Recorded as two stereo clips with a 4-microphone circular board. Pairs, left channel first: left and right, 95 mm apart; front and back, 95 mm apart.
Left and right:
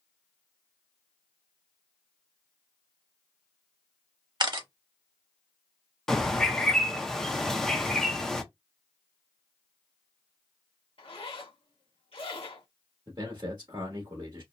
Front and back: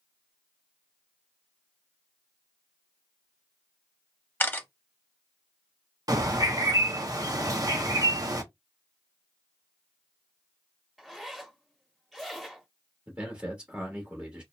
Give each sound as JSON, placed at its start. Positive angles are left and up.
{"t": 4.4, "sound": "a camera shutter", "azimuth_deg": -65, "distance_m": 0.6}
{"t": 6.1, "sound": "a bird", "azimuth_deg": 175, "distance_m": 0.6}
{"t": 11.0, "sound": "a zipper", "azimuth_deg": 90, "distance_m": 0.9}
{"t": 13.1, "sound": "a man speaking", "azimuth_deg": -110, "distance_m": 1.0}